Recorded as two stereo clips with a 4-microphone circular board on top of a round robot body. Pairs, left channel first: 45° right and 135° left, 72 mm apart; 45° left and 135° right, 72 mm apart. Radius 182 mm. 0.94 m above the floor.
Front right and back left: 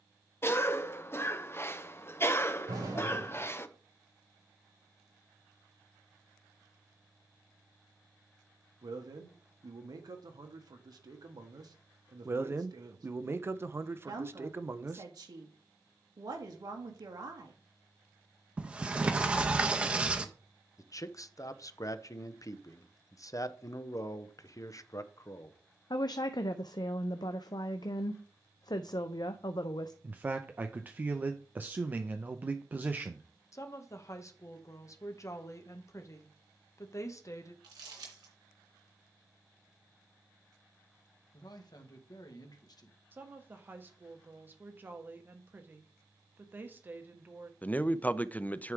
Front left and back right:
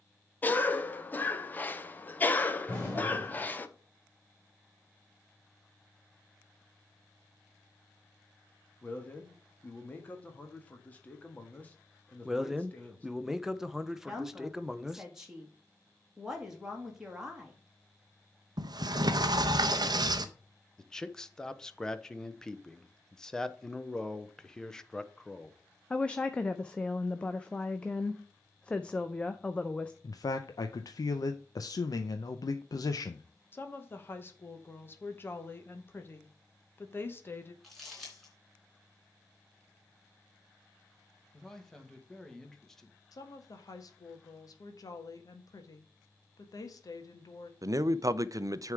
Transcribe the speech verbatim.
Well then, we will make up the hundred for the stake among us. And the well then, stands. we will make up the hundred for Elmo, the stake among us. said she, what is wrong with your eye? The chicks stopped scratching and peeping, and sat in a row to hear Strut crow. I wish I could have a sail in the Butterfly again, said Sylvia, a little wisp. In fact, I could feel it assuming an oblique position. Some of the high school girls were jolly and pretty, but they stated, but I found it very interesting. Some of the high school girls were jolly and pretty, but they stayed indoors. The New Republican material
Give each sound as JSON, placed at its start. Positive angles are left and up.
{"t": 0.4, "sound": "a cough", "azimuth_deg": -5, "distance_m": 1.1}
{"t": 2.7, "sound": "an explosion", "azimuth_deg": 120, "distance_m": 5.5}
{"t": 8.8, "sound": "a man speaking", "azimuth_deg": 110, "distance_m": 1.6}
{"t": 12.2, "sound": "a man speaking", "azimuth_deg": 145, "distance_m": 0.9}
{"t": 14.1, "sound": "a woman speaking", "azimuth_deg": 145, "distance_m": 1.8}
{"t": 18.6, "sound": "a sliding door", "azimuth_deg": -150, "distance_m": 0.6}
{"t": 20.8, "sound": "a man speaking", "azimuth_deg": -35, "distance_m": 0.9}
{"t": 25.9, "sound": "a woman speaking", "azimuth_deg": -30, "distance_m": 0.6}
{"t": 30.0, "sound": "a man speaking", "azimuth_deg": 70, "distance_m": 0.7}
{"t": 33.5, "sound": "a woman speaking", "azimuth_deg": -10, "distance_m": 1.2}
{"t": 37.6, "sound": "crumpling", "azimuth_deg": 135, "distance_m": 3.0}
{"t": 41.3, "sound": "a man speaking", "azimuth_deg": -35, "distance_m": 1.6}
{"t": 43.1, "sound": "a woman speaking", "azimuth_deg": 75, "distance_m": 1.3}
{"t": 47.6, "sound": "a man speaking", "azimuth_deg": -110, "distance_m": 0.6}